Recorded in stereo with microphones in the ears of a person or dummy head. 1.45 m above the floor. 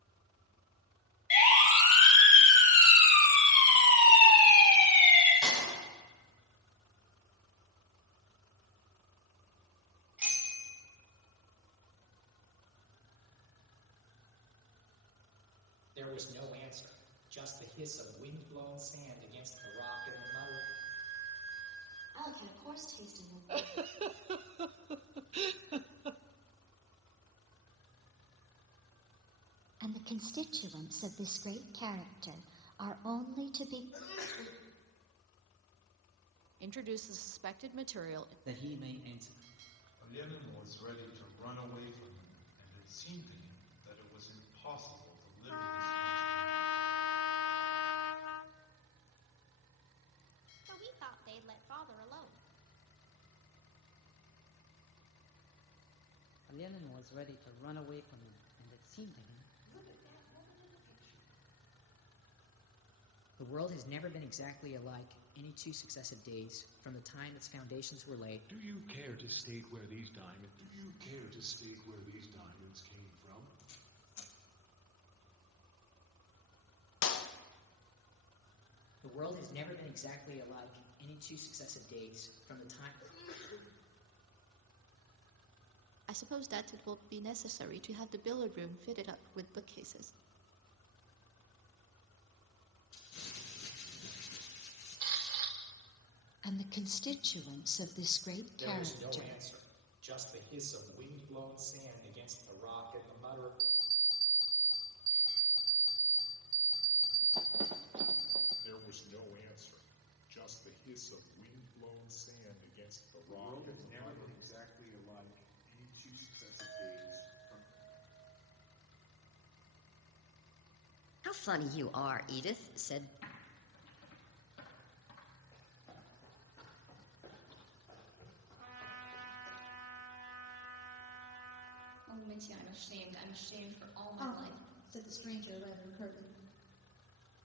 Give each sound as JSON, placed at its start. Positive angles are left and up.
{"t": 1.3, "sound": "a siren", "side_deg": 40, "distance_m": 9.0}
{"t": 5.4, "sound": "a clap", "side_deg": 0, "distance_m": 8.0}
{"t": 10.2, "sound": "a bicycle bell", "side_deg": -5, "distance_m": 6.5}
{"t": 15.9, "sound": "a man speaking", "side_deg": -65, "distance_m": 3.5}
{"t": 19.6, "sound": "a flute", "side_deg": -40, "distance_m": 3.0}
{"t": 22.1, "sound": "a woman speaking", "side_deg": -20, "distance_m": 4.5}
{"t": 23.5, "sound": "a giggle", "side_deg": -35, "distance_m": 0.5}
{"t": 29.8, "sound": "a woman speaking", "side_deg": -25, "distance_m": 0.9}
{"t": 33.9, "sound": "a sneeze", "side_deg": 85, "distance_m": 4.5}
{"t": 36.6, "sound": "a woman speaking", "side_deg": -60, "distance_m": 0.6}
{"t": 38.5, "sound": "a man speaking", "side_deg": -60, "distance_m": 2.0}
{"t": 40.0, "sound": "a man speaking", "side_deg": 80, "distance_m": 6.0}
{"t": 45.5, "sound": "a trumpet", "side_deg": 70, "distance_m": 0.6}
{"t": 50.7, "sound": "a woman speaking", "side_deg": -75, "distance_m": 0.9}
{"t": 56.5, "sound": "a man speaking", "side_deg": 45, "distance_m": 0.6}
{"t": 59.6, "sound": "a woman speaking", "side_deg": 75, "distance_m": 5.0}
{"t": 63.4, "sound": "a man speaking", "side_deg": 70, "distance_m": 0.7}
{"t": 68.5, "sound": "a man speaking", "side_deg": -5, "distance_m": 1.3}
{"t": 70.6, "sound": "a man speaking", "side_deg": -25, "distance_m": 3.0}
{"t": 73.6, "sound": "tape being pulled", "side_deg": 75, "distance_m": 2.5}
{"t": 77.0, "sound": "a clap", "side_deg": 70, "distance_m": 1.1}
{"t": 79.0, "sound": "a man speaking", "side_deg": 60, "distance_m": 2.0}
{"t": 83.0, "sound": "a sneeze", "side_deg": 55, "distance_m": 4.0}
{"t": 86.1, "sound": "a woman speaking", "side_deg": -65, "distance_m": 0.6}
{"t": 92.9, "sound": "crumpling", "side_deg": 75, "distance_m": 6.5}
{"t": 95.0, "sound": "a camera shutter", "side_deg": -55, "distance_m": 2.5}
{"t": 96.4, "sound": "a woman speaking", "side_deg": 25, "distance_m": 0.9}
{"t": 98.6, "sound": "a man speaking", "side_deg": -75, "distance_m": 5.0}
{"t": 103.6, "sound": "an alarm clock", "side_deg": -20, "distance_m": 0.7}
{"t": 108.6, "sound": "a man speaking", "side_deg": 55, "distance_m": 1.8}
{"t": 113.3, "sound": "a man speaking", "side_deg": 10, "distance_m": 3.0}
{"t": 116.6, "sound": "a chime", "side_deg": 55, "distance_m": 1.7}
{"t": 121.2, "sound": "a woman speaking", "side_deg": 65, "distance_m": 0.7}
{"t": 123.2, "sound": "typing on a keyboard", "side_deg": 65, "distance_m": 8.5}
{"t": 125.5, "sound": "running footsteps", "side_deg": 20, "distance_m": 9.5}
{"t": 128.6, "sound": "a trumpet", "side_deg": -45, "distance_m": 4.5}
{"t": 132.1, "sound": "a woman speaking", "side_deg": -55, "distance_m": 3.5}
{"t": 134.2, "sound": "a woman speaking", "side_deg": 25, "distance_m": 3.5}